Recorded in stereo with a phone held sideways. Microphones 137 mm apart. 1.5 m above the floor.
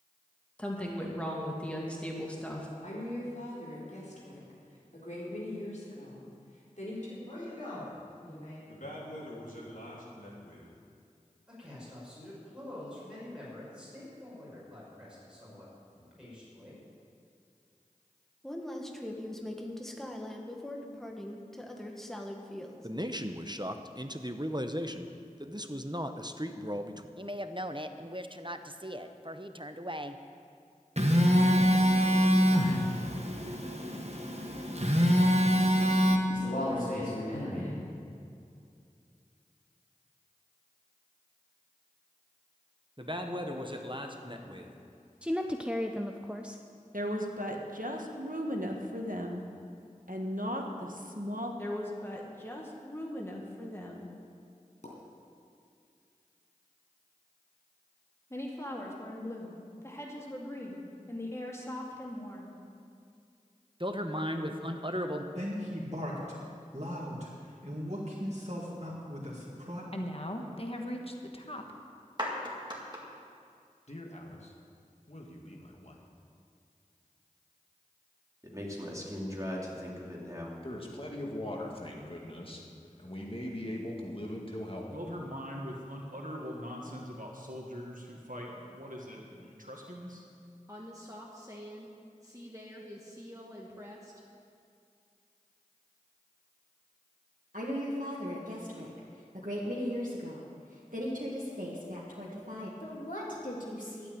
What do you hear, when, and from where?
0.6 s a woman speaking: 10° left (ahead or behind), 2.5 m
2.8 s a woman speaking: 65° left (ahead or behind), 4.5 m
7.2 s a man speaking: 35° left (ahead or behind), 4.5 m
8.7 s a man speaking: 80° left, 3.5 m
11.5 s a man speaking: 5° right (ahead or behind), 6 m
18.4 s a woman speaking: 5° left (ahead or behind), 1.5 m
22.8 s a man speaking: 30° right (ahead or behind), 0.8 m
27.2 s a woman speaking: 40° right (ahead or behind), 0.7 m
31.0 s a phone buzzing: 50° right (ahead or behind), 1.3 m
36.3 s a man speaking: 75° left (ahead or behind), 3.5 m
43.0 s a man speaking: 35° right (ahead or behind), 1.2 m
45.2 s a woman speaking: 5° right (ahead or behind), 0.6 m
46.9 s a woman speaking: 90° right, 1.5 m
51.6 s a woman speaking: 15° left (ahead or behind), 1.6 m
54.8 s a pop: 60° left (ahead or behind), 3 m
58.3 s a woman speaking: 20° left (ahead or behind), 2.5 m
63.8 s a man speaking: 35° right (ahead or behind), 0.9 m
65.3 s a man speaking: 55° right (ahead or behind), 2 m
69.9 s a woman speaking: 45° left (ahead or behind), 1.1 m
72.2 s a clap: 35° right (ahead or behind), 2.0 m
73.9 s a man speaking: 55° left (ahead or behind), 1.7 m
78.4 s a man speaking: 25° right (ahead or behind), 2.5 m
80.6 s a man speaking: 40° left (ahead or behind), 1.9 m
84.9 s a man speaking: 85° right, 1.7 m
90.7 s a woman speaking: 25° right (ahead or behind), 1.4 m
97.5 s a woman speaking: 80° right, 1.9 m
102.8 s a woman speaking: 75° left (ahead or behind), 3 m